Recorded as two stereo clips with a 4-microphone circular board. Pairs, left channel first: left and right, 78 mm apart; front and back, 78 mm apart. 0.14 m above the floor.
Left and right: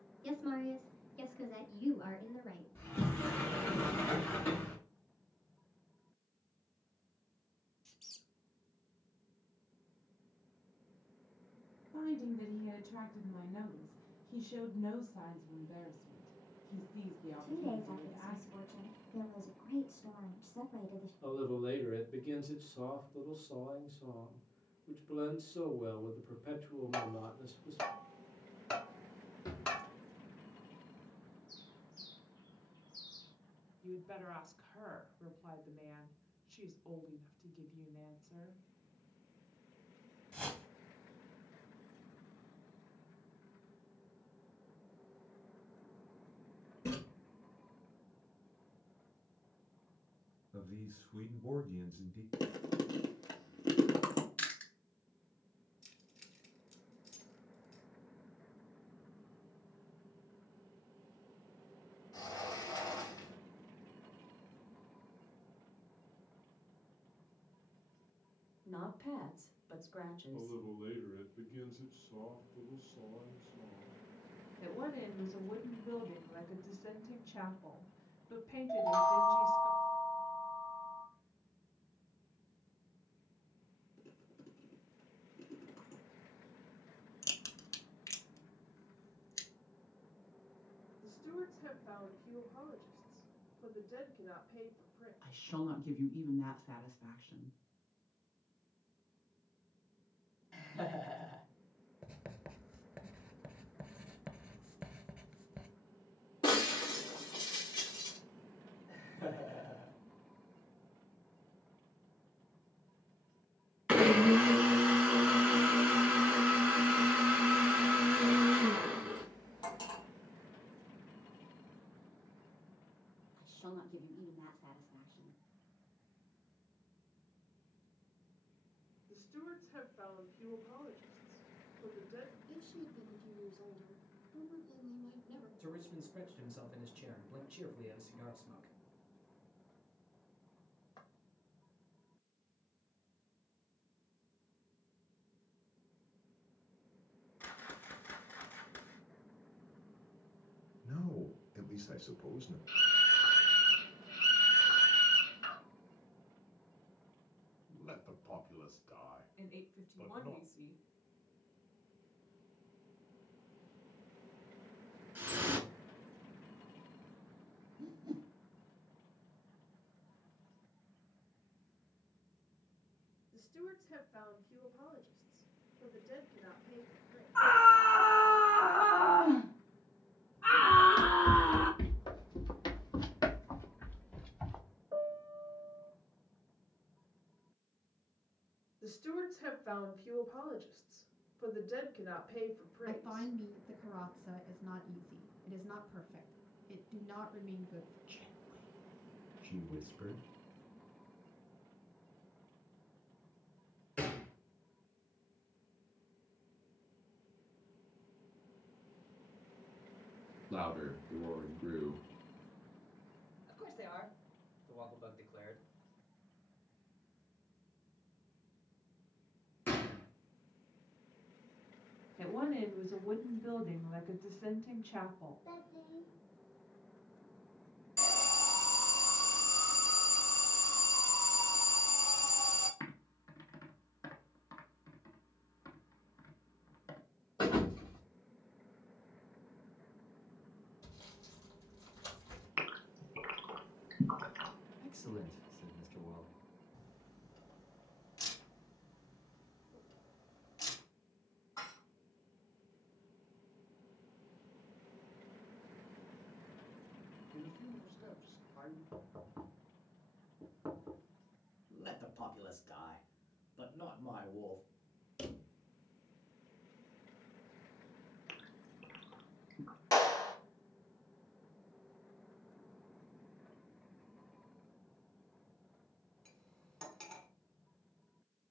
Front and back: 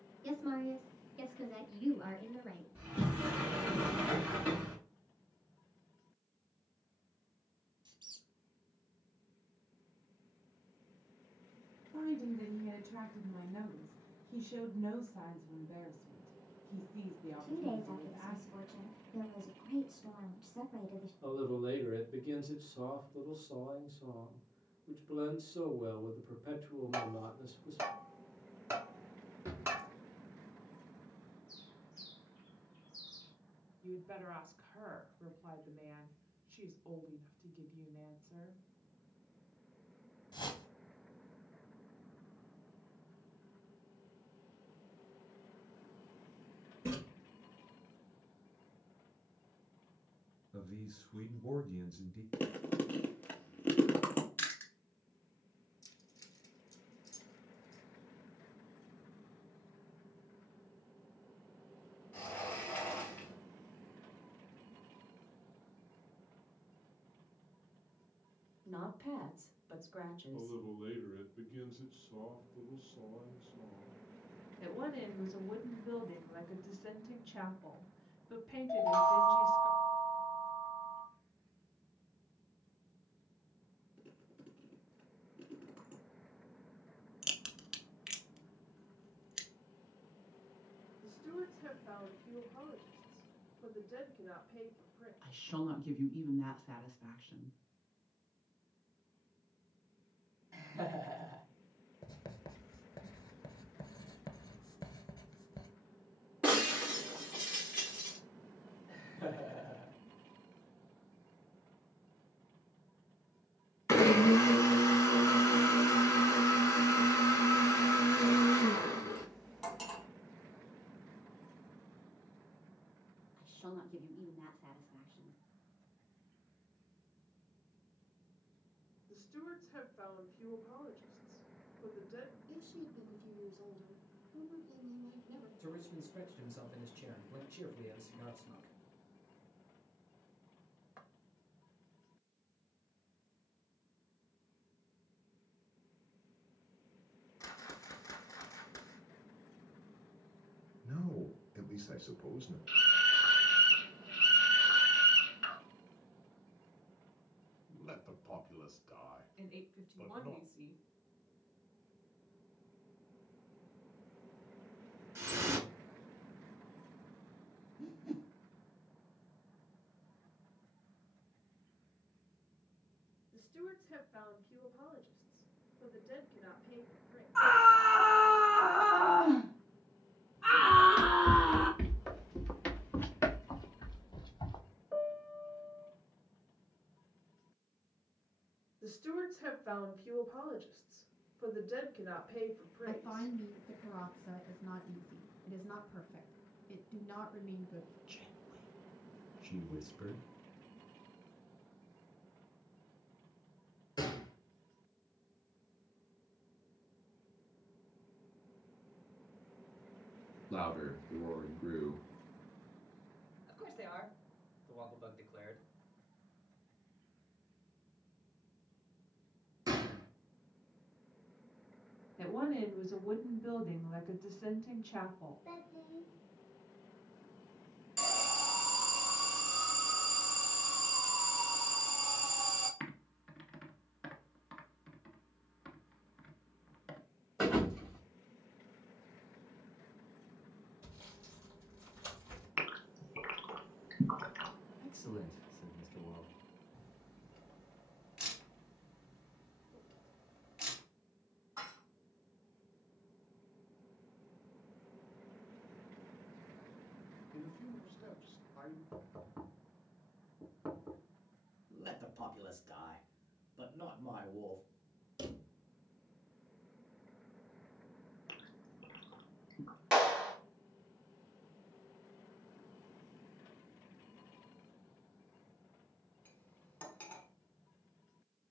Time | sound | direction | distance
0.2 | a woman speaking | 165° right | 1.4 m
2.8 | a sliding door | 125° left | 2.0 m
7.8 | a squeak | 175° left | 0.5 m
11.9 | a woman speaking | 135° left | 3 m
17.4 | a woman speaking | 100° left | 1.3 m
21.2 | a man speaking | 140° left | 1.5 m
26.9 | tapping | 155° left | 1.3 m
29.4 | a drawer | 130° left | 1.4 m
31.5 | a bird | 105° left | 3 m
33.8 | a woman speaking | straight behind | 1.1 m
40.3 | a whoosh | 10° left | 1.2 m
46.9 | a splash | 130° left | 2 m
50.5 | a man speaking | 120° right | 1.8 m
52.3 | chewing | 65° left | 0.7 m
54.4 | chewing | 35° left | 0.9 m
55.8 | keys jangling | 10° left | 1.4 m
62.1 | a sliding door | 65° left | 1.2 m
68.7 | a woman speaking | 135° left | 2 m
70.3 | a man speaking | 100° left | 2 m
74.6 | a woman speaking | 90° left | 1.7 m
78.7 | a chime | 65° left | 1.2 m
84.0 | chewing | 115° left | 2 m
87.2 | a crack | 100° left | 0.8 m
91.0 | a woman speaking | 110° left | 2.5 m
95.2 | a woman speaking | 105° left | 1.4 m
100.5 | laughter | 165° left | 1.5 m
102.0 | writing | 15° right | 0.6 m
106.4 | breaking glass | 105° left | 2.5 m
108.9 | laughter | 70° left | 1.9 m
113.9 | a blender | 20° right | 0.9 m
119.2 | cutlery clinking | 90° left | 2.5 m
123.4 | a woman speaking | 110° left | 2.5 m
129.1 | a woman speaking | 55° left | 1.4 m
132.5 | a woman speaking | 155° left | 1.5 m
135.6 | a man speaking | 160° right | 1.5 m
141.0 | footsteps | 105° left | 1.3 m
147.4 | a whoosh | 30° left | 0.7 m
150.8 | a man speaking | 145° left | 1.3 m
152.7 | a scream | 90° left | 1.7 m
157.7 | a man speaking | 90° left | 1.1 m
159.4 | a woman speaking | 115° left | 1.7 m
165.2 | dripping | 140° right | 0.8 m
167.8 | a whoosh | 90° right | 0.6 m
173.3 | a woman speaking | 115° left | 2 m
177.3 | a scream | 95° left | 1.2 m
180.7 | running footsteps | 105° left | 2 m
184.9 | a piano | 90° right | 0.5 m
188.8 | a woman speaking | 130° left | 1.9 m
192.9 | a woman speaking | 25° right | 1.1 m
198.1 | a man speaking | 115° right | 1.0 m
204.0 | a gunshot | 20° left | 1.0 m
210.5 | a man speaking | 40° right | 1.7 m
213.5 | a man speaking | 95° left | 2.5 m
219.7 | a gunshot | 150° left | 1.0 m
222.2 | a woman speaking | 50° left | 1.2 m
225.4 | a child speaking | 90° left | 1.4 m
228.0 | an alarm | 105° left | 1.5 m
232.8 | typing on a keyboard | 80° left | 0.9 m
237.4 | a thud | 95° left | 2.5 m
240.8 | sawing | 125° left | 3 m
242.6 | a gasp | 135° right | 1.6 m
244.8 | a man speaking | 35° left | 1.1 m
246.7 | a camera shutter | 100° left | 2 m
251.6 | dishes clattering | 135° left | 2.5 m
257.3 | a man speaking | 70° left | 1.7 m
258.9 | knocking | 120° right | 0.9 m
261.7 | a man speaking | 135° left | 2.5 m
265.2 | a drawer | 170° left | 0.8 m
268.3 | a gasp | straight ahead | 1.0 m
269.9 | a clap | 100° left | 2 m
276.2 | cutlery clinking | 20° left | 0.8 m